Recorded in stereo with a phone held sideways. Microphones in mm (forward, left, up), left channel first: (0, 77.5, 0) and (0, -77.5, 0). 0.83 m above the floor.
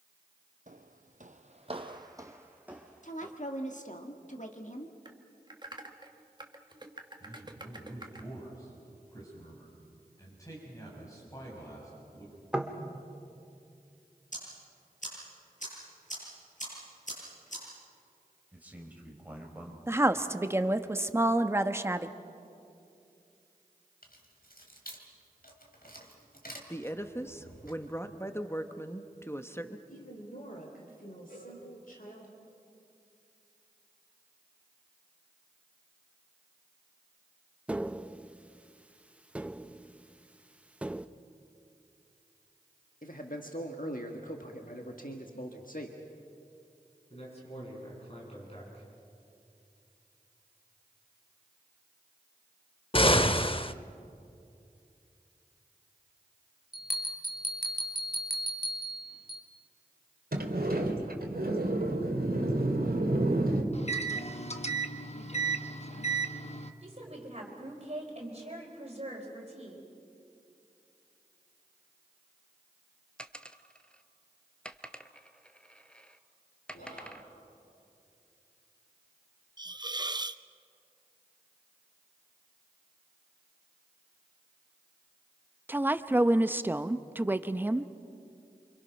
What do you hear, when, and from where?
0.7 s footsteps: 55° right (ahead or behind), 1.7 m; by 3.4 s centre (ahead or behind), 3 m
3.0 s a woman speaking: 55° left (ahead or behind), 1.8 m
5.0 s typing on a keyboard: 30° right (ahead or behind), 1.5 m
7.2 s a man speaking: 20° left (ahead or behind), 6.5 m
12.5 s knocking: 5° right (ahead or behind), 1.8 m
14.3 s ticking: 55° left (ahead or behind), 8.5 m
18.5 s a man speaking: 10° right (ahead or behind), 4 m
19.9 s a woman speaking: 15° right (ahead or behind), 0.9 m
24.0 s keys jangling: 75° left (ahead or behind), 3 m
26.7 s a woman speaking: 15° left (ahead or behind), 1.0 m
29.9 s a woman speaking: 65° left (ahead or behind), 3 m
31.3 s a cowbell: 90° left, 9 m
37.7 s tapping: 10° right (ahead or behind), 0.5 m
43.0 s a man speaking: 65° left (ahead or behind), 1.5 m
47.1 s a man speaking: 40° left (ahead or behind), 8 m
52.9 s an explosion: 35° left (ahead or behind), 0.6 m
56.7 s a bell: 70° left (ahead or behind), 2.5 m
60.3 s a sliding door: 80° right, 2 m
63.7 s a microwave: 45° left (ahead or behind), 1.1 m
66.8 s a woman speaking: 45° right (ahead or behind), 4.5 m
73.2 s a dropped coin: 5° left (ahead or behind), 0.8 m
76.7 s whispering: 70° left (ahead or behind), 9.5 m
79.6 s a hiss: 30° right (ahead or behind), 0.6 m
85.7 s a woman speaking: 15° right (ahead or behind), 0.7 m